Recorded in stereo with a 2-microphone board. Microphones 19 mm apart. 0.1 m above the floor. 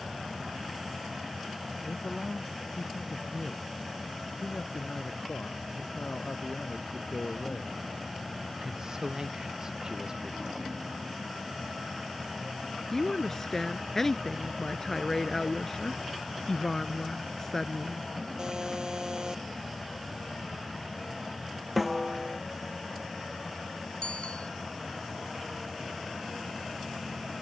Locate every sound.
1.8 s a man speaking: 25° left (ahead or behind)
4.3 s a man speaking: 70° left (ahead or behind)
8.6 s a man speaking: 35° right (ahead or behind)
12.9 s a woman speaking: 20° left (ahead or behind)
18.4 s a buzzer: 40° right (ahead or behind)
21.8 s a snare drum: 5° right (ahead or behind)
24.0 s a bicycle bell: 60° left (ahead or behind)